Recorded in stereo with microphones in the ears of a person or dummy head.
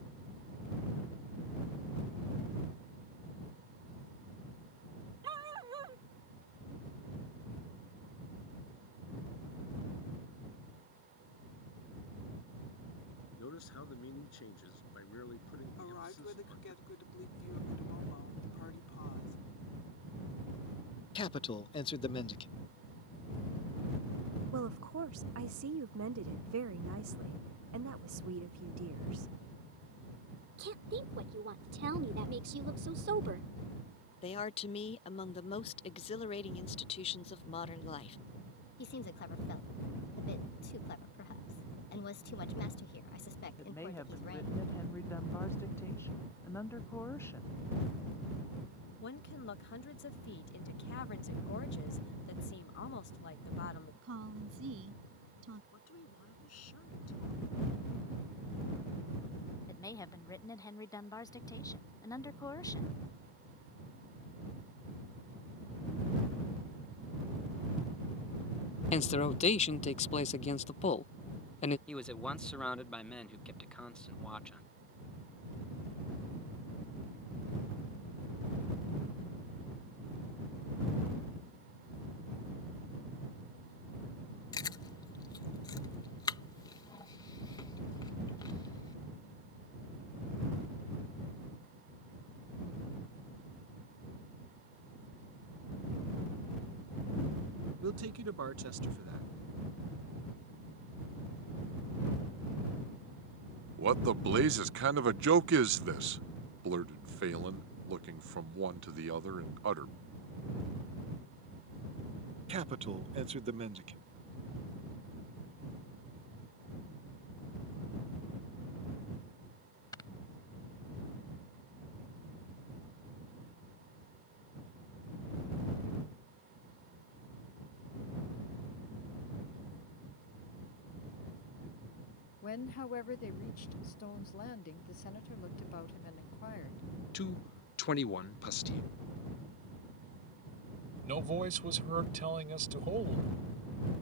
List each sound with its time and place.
5.2 s a dog barking: 30° right (ahead or behind)
13.4 s a man speaking: 70° left (ahead or behind)
15.8 s a woman speaking: 60° left (ahead or behind)
21.1 s a man speaking: 30° left (ahead or behind)
24.5 s a woman speaking: 85° right
30.6 s a woman speaking: 55° right (ahead or behind)
34.2 s a woman speaking: 40° left (ahead or behind)
38.8 s a woman speaking: 50° left (ahead or behind)
43.6 s a woman speaking: 10° left (ahead or behind)
49.0 s a woman speaking: 55° left (ahead or behind)
54.0 s a woman speaking: 75° right (ahead or behind)
55.7 s a woman speaking: 85° left
59.7 s a woman speaking: 15° left (ahead or behind)
68.9 s a man speaking: 40° left (ahead or behind)
71.9 s a man speaking: centre (ahead or behind)
84.5 s chewing: 25° left (ahead or behind)
97.8 s a man speaking: 90° right
103.8 s a man speaking: 70° right (ahead or behind)
112.5 s a man speaking: 45° right (ahead or behind)
119.9 s snoring: 15° left (ahead or behind)
132.4 s a woman speaking: 40° left (ahead or behind)
137.1 s a man speaking: 65° left (ahead or behind)
141.0 s a man speaking: 40° right (ahead or behind)